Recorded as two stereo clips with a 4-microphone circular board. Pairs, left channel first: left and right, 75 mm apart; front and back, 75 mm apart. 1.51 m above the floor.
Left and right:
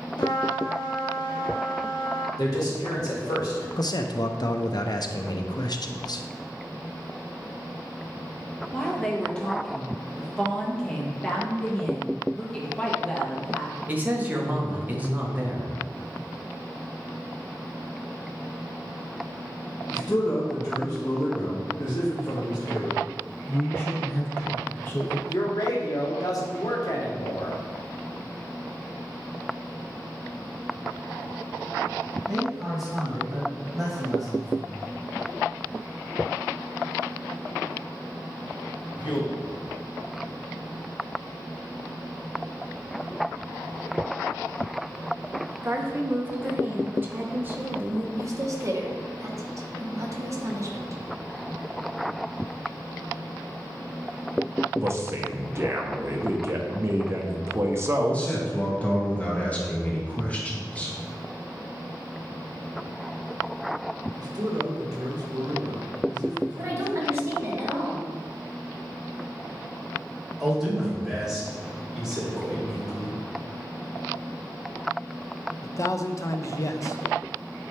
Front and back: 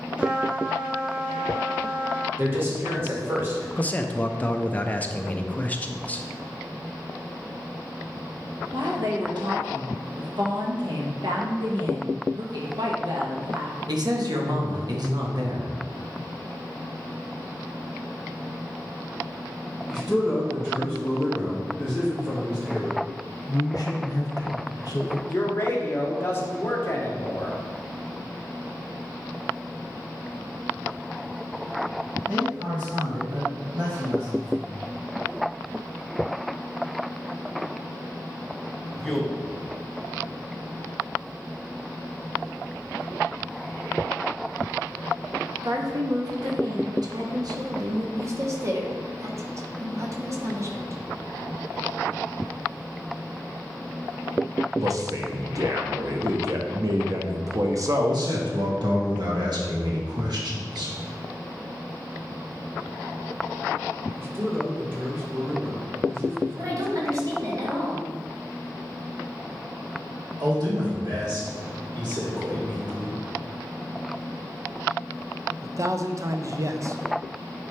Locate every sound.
0.2 s a trumpet: 105° left, 0.9 m
2.4 s a man speaking: 120° left, 2 m
3.8 s a man speaking: 70° left, 0.6 m
8.7 s a woman speaking: 170° left, 1.7 m
13.9 s a man speaking: 155° right, 1.2 m
19.9 s a man speaking: 85° left, 1.8 m
23.5 s a man speaking: 30° left, 1.3 m
25.3 s a man speaking: 55° left, 1.2 m
32.3 s a man speaking: 175° right, 3 m
38.9 s a man speaking: 85° left, 1.2 m
45.6 s a woman speaking: 150° right, 1.0 m
48.1 s a woman speaking: 135° right, 1.1 m
54.8 s a man speaking: 140° right, 0.9 m
58.1 s a man speaking: 165° left, 1.6 m
64.2 s a man speaking: 120° right, 1.5 m
66.6 s a woman speaking: 145° right, 1.7 m
70.4 s a man speaking: 170° right, 2.5 m
75.6 s a man speaking: 135° left, 0.5 m